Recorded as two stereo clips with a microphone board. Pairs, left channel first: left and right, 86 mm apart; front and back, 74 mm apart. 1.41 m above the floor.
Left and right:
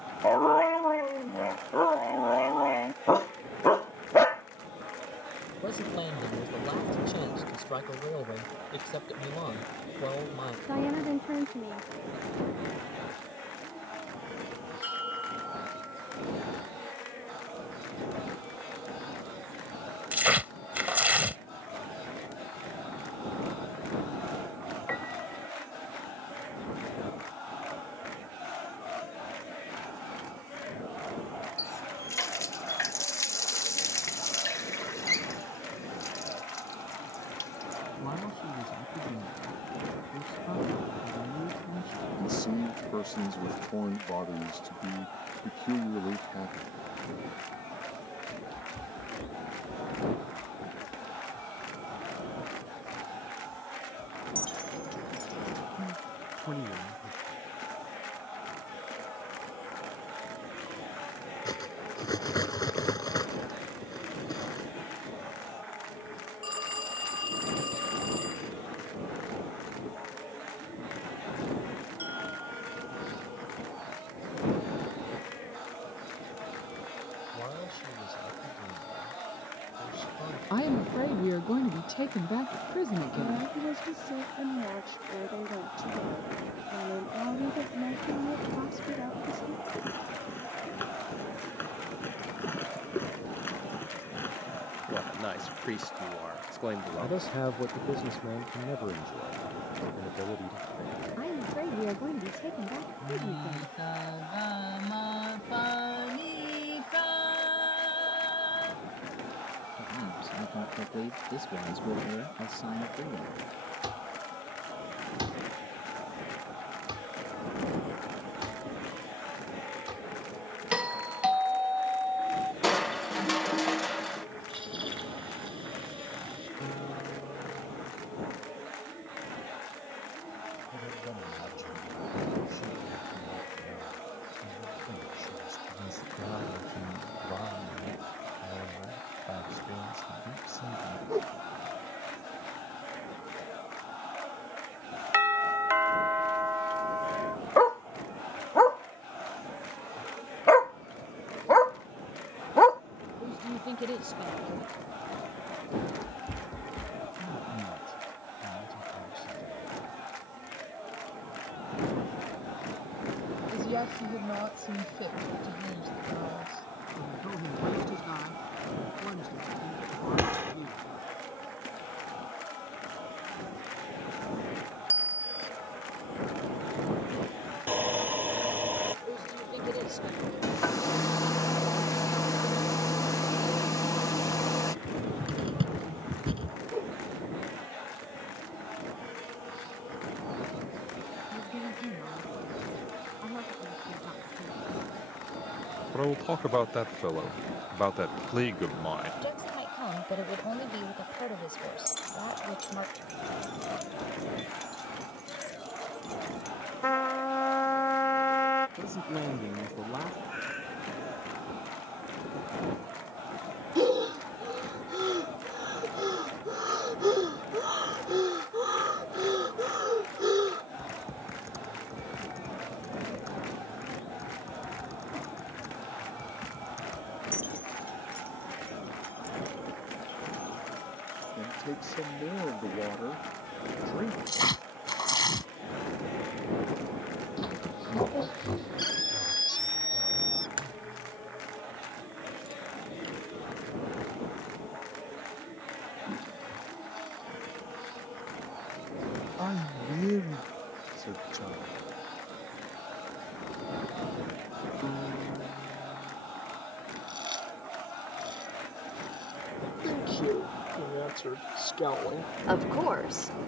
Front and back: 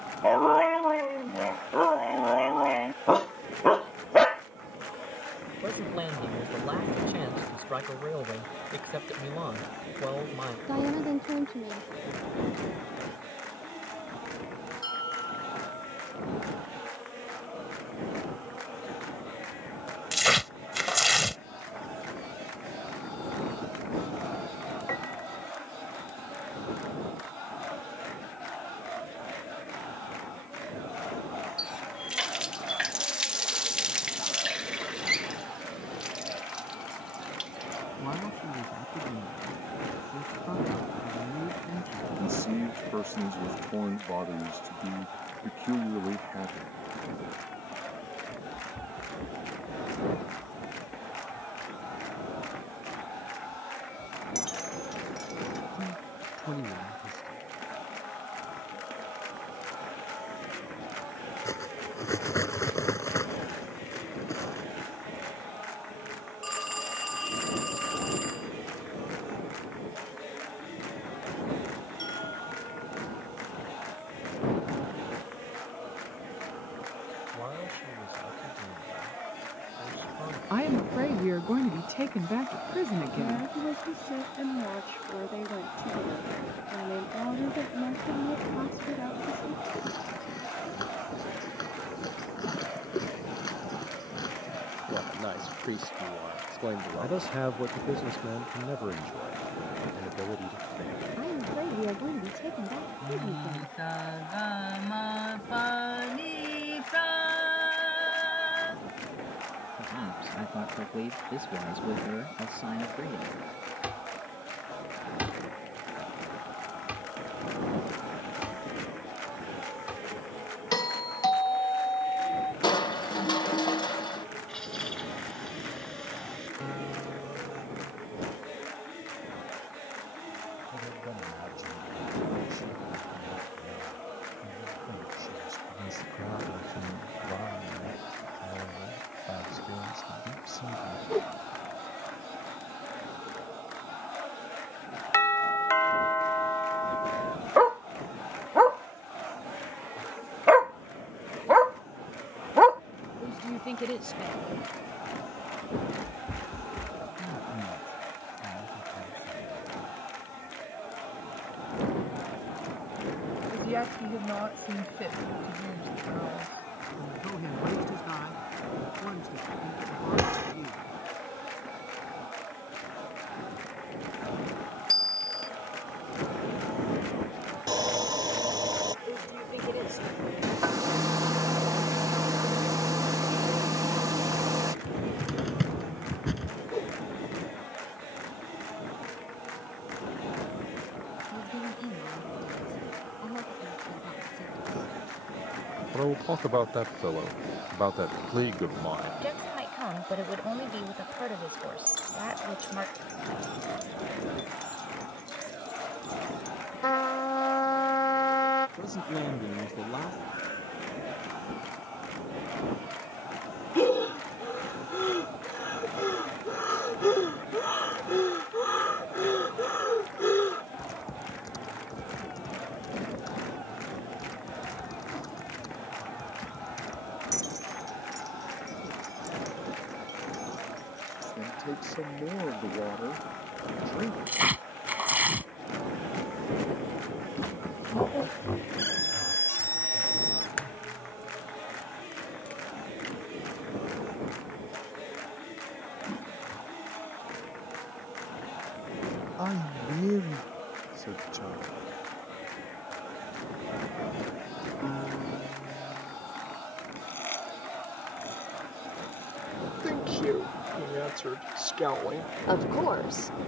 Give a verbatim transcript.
Pleasant Landing was the last chance to strike a railway, except at Milan, twelve miles. Diana then turned to me. While she was at the window, was startled by the new attention. Conceived persons with foreign bodies to be peculiarly happy. twenty-one percent. I am afraid we are going to be taken back to prison again. He was to sit and watch where they went to work, and in order that nothing would pass without his consent. What a nice priest you are, exclaimed the Let us have what the businessman can never enjoy, an ability to think. I am afraid we are going to be taken back to prison again. Perhaps, I thought quickly, this was, with her, a sign of greeting. It had been imagined that she would not know. You would think she was beneath the crowd looking by, yet, however, I experienced a deep sadness. Whose do you think it is, Spangler? I don't know it. I met him accidentally. As yet he had not seen fit to use the bells. Then Napoleon raised his knife and plunged it into the heart of the youth. Whose do you think it is, Spangler? He has given in on his guilt. I hope at least he is not serious. But I will talk about that fellow, about that plague of mine. Jackson might come, but it would only be with a part of his force, that which marked... Pleasant Landing was the last... Then take some more of the water and drink it. I am weary, said the child. Thank you, he answered, scowling. Of course.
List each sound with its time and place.
0.2 s a dog barking: 75° left
5.6 s a man speaking: 115° left
10.7 s a woman speaking: 150° right
14.8 s a bell: 20° right
20.1 s tearing paper: 90° right
24.9 s a piano: 20° left
31.6 s a running tap: 105° left
38.0 s a man speaking: 65° left
42.2 s a man speaking: 125° left
48.3 s running footsteps: 70° left; by 54.2 s 80° left
54.4 s keys jangling: 95° right
55.7 s a man speaking: 25° left
61.5 s cutlery clinking: 45° left
66.4 s a phone ringing: 95° right
72.0 s a bell: 25° right
77.3 s a man speaking: 115° left
80.5 s a woman speaking: 120° left
83.2 s a woman speaking: 60° right
89.7 s a rattle: 25° left
94.9 s a man speaking: 175° right
97.0 s a man speaking: 105° left
101.2 s a woman speaking: 150° left
103.0 s singing: 70° left
109.8 s a man speaking: 110° left
113.8 s an alarm clock: 110° right
120.7 s a doorbell: 15° right
122.6 s crushing: straight ahead
124.5 s a bird: 80° right
126.6 s a guitar: 95° left
130.7 s a man speaking: 140° left
135.7 s a man speaking: 35° left
141.1 s a whoosh: 70° right
145.1 s a doorbell: 40° right
147.6 s a dog barking: 125° left
153.2 s a woman speaking: 80° right
155.8 s running footsteps: 45° left; by 157.1 s 80° left
157.2 s a man speaking: 60° left
163.5 s a woman speaking: 115° right
167.0 s a man speaking: 45° left
170.2 s a gunshot: 145° right
174.9 s a bicycle bell: 150° left
177.7 s sawing: 160° right
179.1 s a woman speaking: 125° right
180.4 s a hair dryer: 140° left
184.8 s a cupboard door: 90° right
186.7 s a whoosh: 35° right
191.3 s a woman speaking: 15° right
195.9 s a man speaking: 175° left
199.2 s a woman speaking: 110° left
201.9 s keys jangling: 5° right
206.8 s a trumpet: 30° left
208.8 s a man speaking: 30° right
210.3 s a cat meowing: 5° right
213.8 s breathing: 55° right
220.7 s typing on a keyboard: 35° right
227.3 s keys jangling: 150° right
231.4 s a man speaking: 40° left
234.3 s tearing paper: 115° left
237.4 s a squeak: 55° left
240.6 s a crack: 70° right
246.1 s a toilet flushing: 65° right
249.4 s a man speaking: 135° right
254.8 s a guitar: 60° left
256.9 s chewing: 60° right
259.8 s a woman speaking: 105° left
262.5 s a woman speaking: 5° right